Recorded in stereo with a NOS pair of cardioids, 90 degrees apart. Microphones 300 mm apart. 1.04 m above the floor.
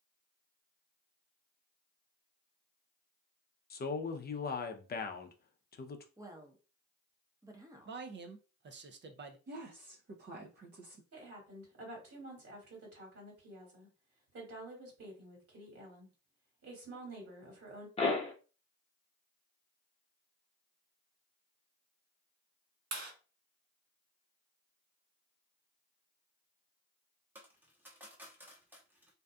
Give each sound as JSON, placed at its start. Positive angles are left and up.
{"t": 3.7, "sound": "a man speaking", "azimuth_deg": 30, "distance_m": 0.6}
{"t": 6.2, "sound": "a woman speaking", "azimuth_deg": -10, "distance_m": 0.8}
{"t": 7.8, "sound": "a man speaking", "azimuth_deg": -40, "distance_m": 0.5}
{"t": 9.5, "sound": "a woman speaking", "azimuth_deg": -35, "distance_m": 0.6}
{"t": 11.1, "sound": "a woman speaking", "azimuth_deg": -50, "distance_m": 1.7}
{"t": 18.0, "sound": "a pop", "azimuth_deg": 20, "distance_m": 1.0}
{"t": 22.9, "sound": "a clap", "azimuth_deg": -50, "distance_m": 1.7}
{"t": 27.4, "sound": "a dropped coin", "azimuth_deg": -5, "distance_m": 0.9}